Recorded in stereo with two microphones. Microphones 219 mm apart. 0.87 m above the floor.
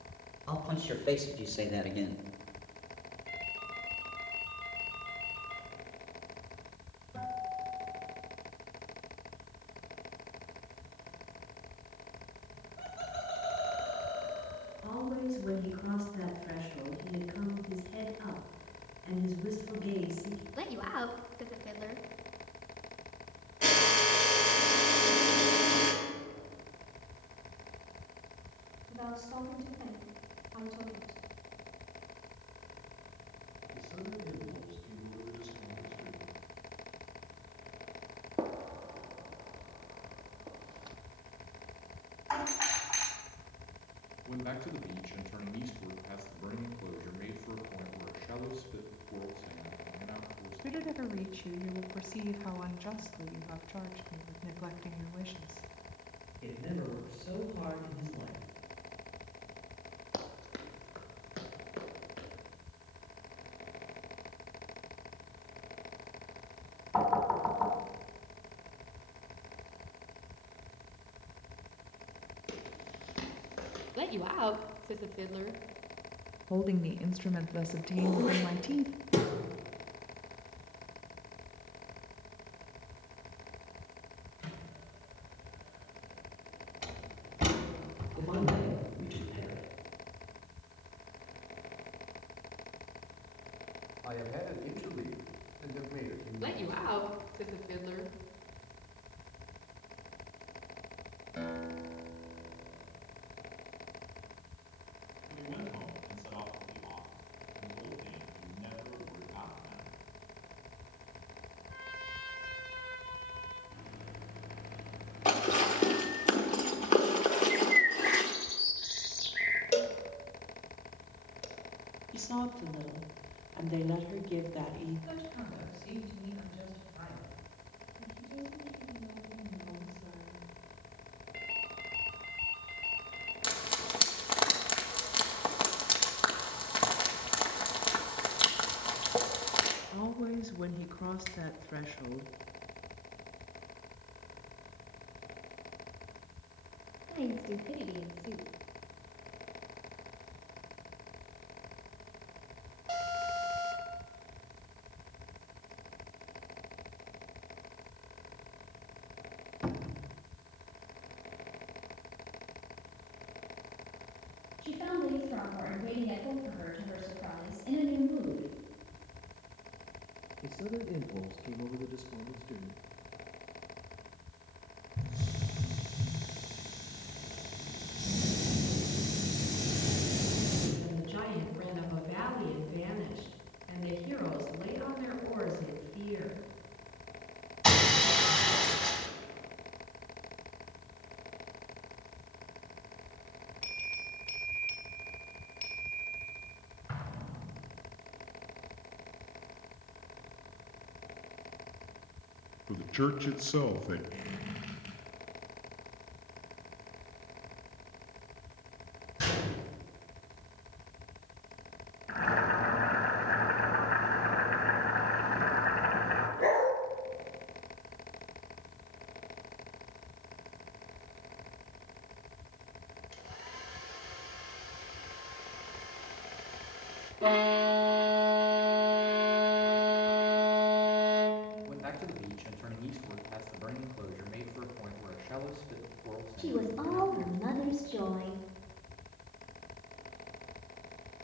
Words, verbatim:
I'll punch your face if you say that again. Always when he crossed that threshold, he had come with his head up and his wistful gaze seeking. Let you out, said the fiddler. Without stopping to think, I took it. A sudden impulse came over the discounter's figure. Went back to the beach and turning eastward past the burning enclosure made for a point where a shallow spit of coral sand ran out towards the... Should it ever reach you, you will perceive how unjustly you have charged me with neglecting your wishes. He had never worked so hard in his life. Let you out, says the fiddler, holding the instrument thus obtained within my teeth. If I may, returned Harry. I have had an interlude and have made a few... Let you out, says the fiddler. So he went home and set off for the office and told Finn he would never a word about the matter. He sobbed a little, and they let her give that evening. Such conduct seemed to me unjustifiable. But she doesn't really love him, no, sir. Always when he crossed that threshold. Plain stupidity ensued. She found Lady Throckmorton waiting at home for her, to her surprise, in a new mood. A sudden impulse came over the despondent student. And the giant ran up a valley and vanished, and the heroes lay on their oars in fear. For the church itself, they... Went back to the beach and turning eastward past the burning enclosure made for a point where a shallow spit of coral sand... She was all her mother's joy.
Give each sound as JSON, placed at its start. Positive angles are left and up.
{"t": 0.5, "sound": "a man speaking", "side_deg": 5, "distance_m": 3.0}
{"t": 3.3, "sound": "a ringtone", "side_deg": 70, "distance_m": 2.5}
{"t": 7.1, "sound": "a guitar", "side_deg": 5, "distance_m": 4.5}
{"t": 12.5, "sound": "laughter", "side_deg": 55, "distance_m": 1.4}
{"t": 14.8, "sound": "a woman speaking", "side_deg": 65, "distance_m": 6.5}
{"t": 20.6, "sound": "a woman speaking", "side_deg": 5, "distance_m": 1.8}
{"t": 23.6, "sound": "a drill", "side_deg": 35, "distance_m": 2.0}
{"t": 28.9, "sound": "a woman speaking", "side_deg": -20, "distance_m": 3.0}
{"t": 33.7, "sound": "a man speaking", "side_deg": 75, "distance_m": 4.0}
{"t": 38.4, "sound": "a gunshot", "side_deg": -20, "distance_m": 0.5}
{"t": 42.3, "sound": "a doorbell", "side_deg": 15, "distance_m": 4.5}
{"t": 44.3, "sound": "a man speaking", "side_deg": 45, "distance_m": 1.5}
{"t": 50.6, "sound": "a woman speaking", "side_deg": 5, "distance_m": 0.8}
{"t": 56.4, "sound": "a man speaking", "side_deg": 45, "distance_m": 4.5}
{"t": 60.1, "sound": "running footsteps", "side_deg": 35, "distance_m": 1.3}
{"t": 66.9, "sound": "knocking", "side_deg": 5, "distance_m": 2.5}
{"t": 72.5, "sound": "footsteps", "side_deg": 50, "distance_m": 1.5}
{"t": 74.0, "sound": "a woman speaking", "side_deg": -30, "distance_m": 0.9}
{"t": 76.5, "sound": "a woman speaking", "side_deg": 5, "distance_m": 0.6}
{"t": 78.0, "sound": "throat clearing", "side_deg": 30, "distance_m": 1.9}
{"t": 84.4, "sound": "a microwave", "side_deg": 80, "distance_m": 3.5}
{"t": 86.8, "sound": "a door slam", "side_deg": -30, "distance_m": 1.5}
{"t": 88.2, "sound": "a man speaking", "side_deg": 35, "distance_m": 2.5}
{"t": 94.0, "sound": "a man speaking", "side_deg": 10, "distance_m": 2.5}
{"t": 96.4, "sound": "a woman speaking", "side_deg": 40, "distance_m": 2.5}
{"t": 101.4, "sound": "a guitar", "side_deg": 0, "distance_m": 2.5}
{"t": 105.3, "sound": "a man speaking", "side_deg": 30, "distance_m": 4.5}
{"t": 111.7, "sound": "a trumpet", "side_deg": 65, "distance_m": 2.5}
{"t": 113.7, "sound": "a microwave", "side_deg": 50, "distance_m": 3.5}
{"t": 115.2, "sound": "dishes clattering", "side_deg": 30, "distance_m": 1.3}
{"t": 117.5, "sound": "a bird", "side_deg": 60, "distance_m": 1.4}
{"t": 119.7, "sound": "a cowbell", "side_deg": 30, "distance_m": 1.1}
{"t": 122.1, "sound": "a woman speaking", "side_deg": 25, "distance_m": 2.0}
{"t": 125.1, "sound": "a man speaking", "side_deg": 45, "distance_m": 4.5}
{"t": 128.0, "sound": "a woman speaking", "side_deg": 65, "distance_m": 4.0}
{"t": 131.3, "sound": "a ringtone", "side_deg": 40, "distance_m": 1.1}
{"t": 133.4, "sound": "frying", "side_deg": 20, "distance_m": 1.2}
{"t": 139.9, "sound": "a woman speaking", "side_deg": 55, "distance_m": 0.8}
{"t": 141.2, "sound": "a finger snap", "side_deg": 55, "distance_m": 0.6}
{"t": 147.1, "sound": "a woman speaking", "side_deg": 25, "distance_m": 1.3}
{"t": 152.9, "sound": "an alarm", "side_deg": -20, "distance_m": 2.0}
{"t": 159.6, "sound": "a cupboard door", "side_deg": 0, "distance_m": 0.9}
{"t": 164.6, "sound": "a woman speaking", "side_deg": 30, "distance_m": 3.5}
{"t": 170.4, "sound": "a man speaking", "side_deg": 40, "distance_m": 0.9}
{"t": 175.0, "sound": "a hiss", "side_deg": 15, "distance_m": 3.5}
{"t": 180.8, "sound": "a woman speaking", "side_deg": 80, "distance_m": 4.5}
{"t": 187.6, "sound": "breaking glass", "side_deg": 0, "distance_m": 1.9}
{"t": 193.6, "sound": "a bell", "side_deg": 5, "distance_m": 1.6}
{"t": 196.9, "sound": "an explosion", "side_deg": 15, "distance_m": 2.5}
{"t": 202.7, "sound": "a man speaking", "side_deg": 70, "distance_m": 0.8}
{"t": 204.1, "sound": "a squeak", "side_deg": 35, "distance_m": 4.0}
{"t": 209.2, "sound": "a gunshot", "side_deg": 80, "distance_m": 7.5}
{"t": 212.1, "sound": "boiling", "side_deg": 45, "distance_m": 2.0}
{"t": 216.4, "sound": "a dog barking", "side_deg": 65, "distance_m": 4.0}
{"t": 223.1, "sound": "a hair dryer", "side_deg": 75, "distance_m": 1.6}
{"t": 227.2, "sound": "a violin", "side_deg": -20, "distance_m": 0.8}
{"t": 231.7, "sound": "a man speaking", "side_deg": 0, "distance_m": 2.0}
{"t": 236.4, "sound": "a woman speaking", "side_deg": 15, "distance_m": 1.9}